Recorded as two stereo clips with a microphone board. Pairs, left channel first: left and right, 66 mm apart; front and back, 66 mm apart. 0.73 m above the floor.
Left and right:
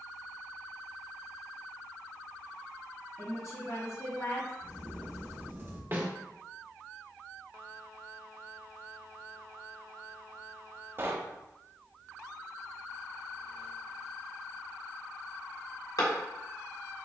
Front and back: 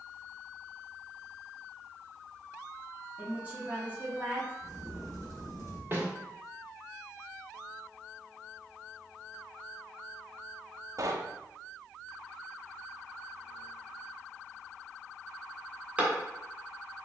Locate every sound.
3.2 s a woman speaking: 120° left, 1.8 m
4.6 s a crack: 145° right, 1.9 m
5.9 s a snare drum: 130° right, 1.8 m
11.0 s knocking: 140° right, 0.6 m
16.0 s a clap: 110° left, 1.9 m